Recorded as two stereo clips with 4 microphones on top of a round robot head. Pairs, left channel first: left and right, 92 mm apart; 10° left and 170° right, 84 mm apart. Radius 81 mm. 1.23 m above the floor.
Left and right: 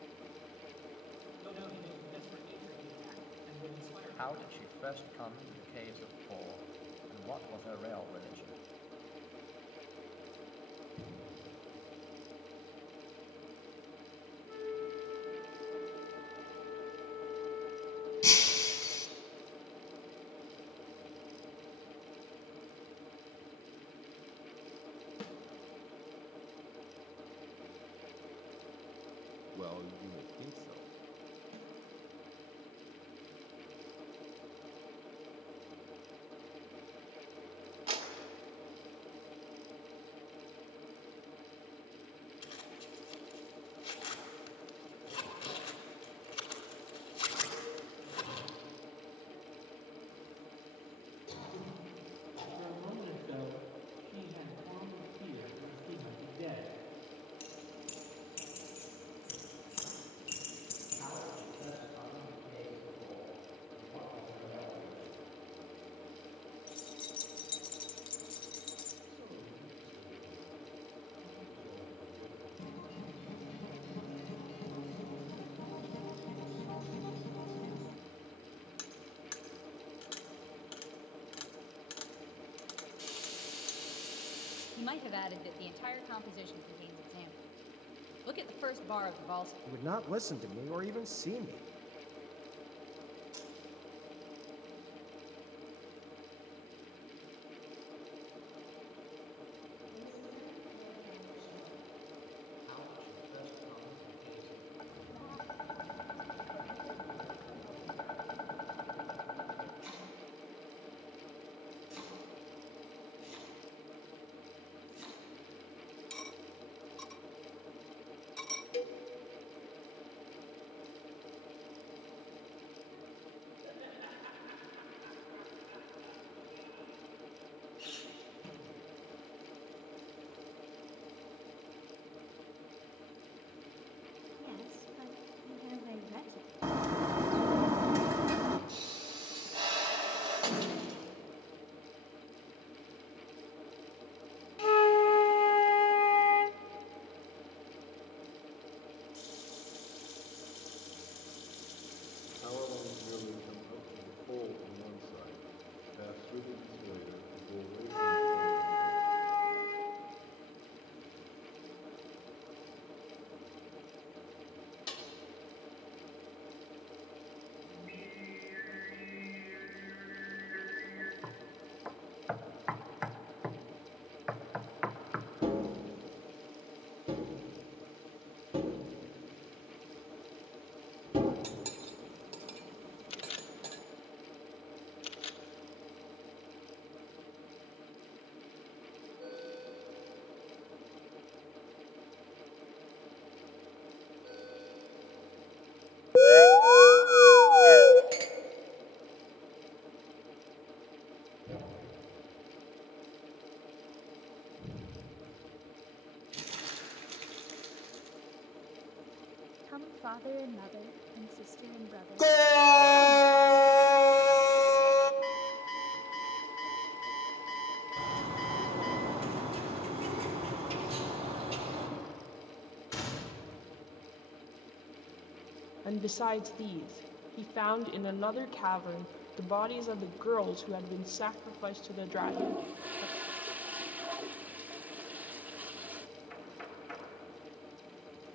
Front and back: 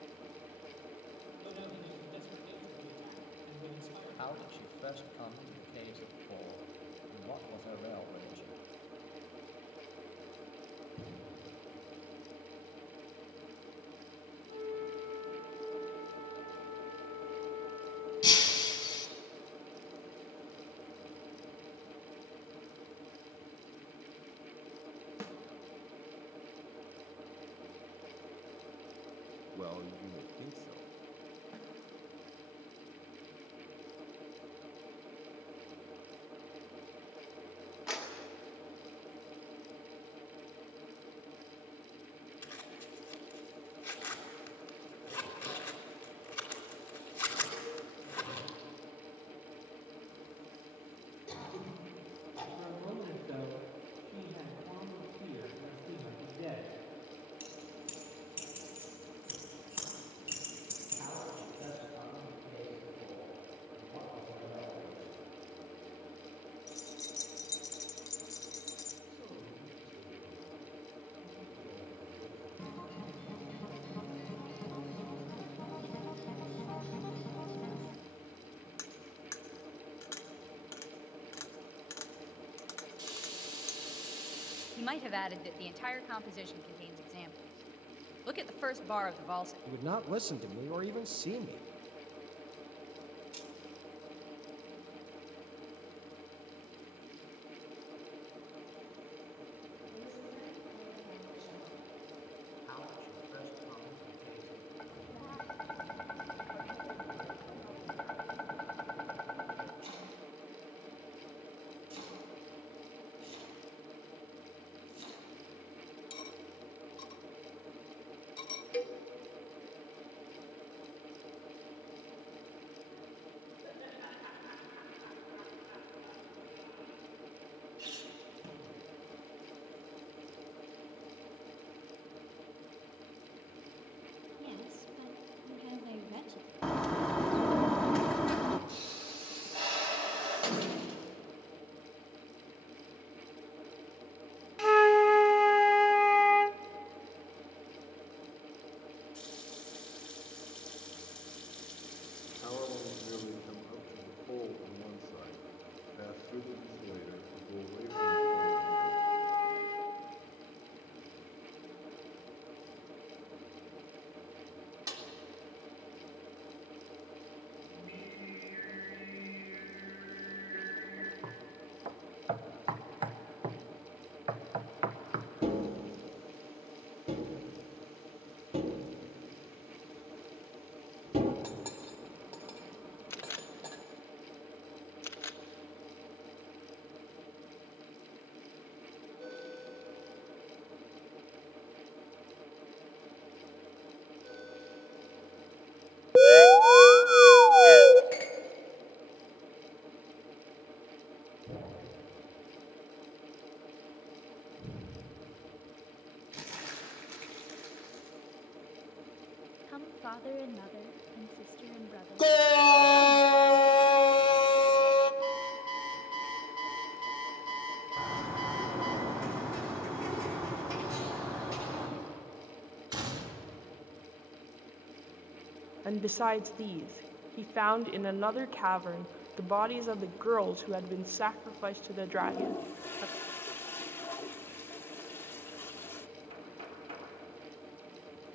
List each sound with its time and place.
1.4 s a man speaking: 175° right, 4.5 m
4.2 s a man speaking: 20° left, 1.1 m
11.0 s an explosion: 175° right, 6 m
14.5 s a flute: 160° left, 4 m
18.2 s breaking glass: 45° left, 2 m
25.2 s a snare drum: 130° left, 1.8 m
29.5 s a man speaking: 130° right, 0.6 m
31.5 s a snare drum: 95° right, 4 m
37.9 s a clap: 85° right, 2.0 m
42.4 s a zipper: 75° left, 3.5 m
47.5 s a cowbell: 90° left, 3.5 m
51.3 s throat clearing: 80° left, 5 m
52.6 s a man speaking: 115° right, 2.5 m
57.4 s keys jangling: 125° left, 7.5 m
61.0 s a man speaking: 145° left, 9.5 m
66.7 s keys jangling: 55° left, 0.8 m
69.1 s a man speaking: 125° right, 3.5 m
72.6 s a guitar: 85° left, 0.9 m
78.8 s cutlery clinking: 65° left, 1.4 m
83.0 s frying: 150° left, 6.5 m
84.8 s a woman speaking: 95° left, 0.8 m
89.7 s a man speaking: 150° right, 0.6 m
93.3 s a camera shutter: 150° right, 1.8 m
99.9 s a woman speaking: 110° left, 9.5 m
102.7 s a man speaking: 75° left, 6 m
104.8 s tapping: 75° left, 0.7 m
109.8 s chopping: straight behind, 7.5 m
116.1 s cutlery clinking: 10° left, 0.5 m
118.7 s a cowbell: 80° left, 1.9 m
123.6 s laughter: 125° right, 4.5 m
127.8 s a squeak: 150° left, 3.5 m
134.4 s a woman speaking: 160° right, 1.6 m
136.6 s a bird: 75° right, 0.7 m
138.7 s a pop: 135° right, 4.5 m
144.6 s a flute: 100° left, 0.6 m
149.1 s a running tap: 85° left, 4 m
152.2 s a man speaking: 60° left, 1.7 m
157.9 s a flute: 45° left, 1.7 m
164.9 s a snare drum: 140° left, 3.5 m
167.7 s singing: 170° left, 4 m
171.2 s knocking: 175° right, 0.9 m
175.4 s tapping: 140° right, 1.1 m
181.4 s cutlery clinking: 95° right, 0.7 m
183.1 s a camera shutter: 70° left, 1.2 m
189.2 s a ringtone: 125° right, 4 m
196.2 s an alarm: 110° left, 0.5 m
198.1 s a clink: 65° right, 1.1 m
201.5 s a thud: 160° right, 7 m
206.3 s crumpling: 105° right, 5 m
209.7 s a woman speaking: 60° right, 0.5 m
212.2 s a shout: 35° left, 1.1 m
215.2 s an alarm clock: 160° left, 6 m
218.0 s a bird: 110° right, 6.5 m
222.9 s a gunshot: 150° left, 2.5 m
225.8 s a woman speaking: 125° left, 0.7 m
232.1 s a toilet flushing: 30° right, 0.6 m
236.3 s knocking: 175° left, 4 m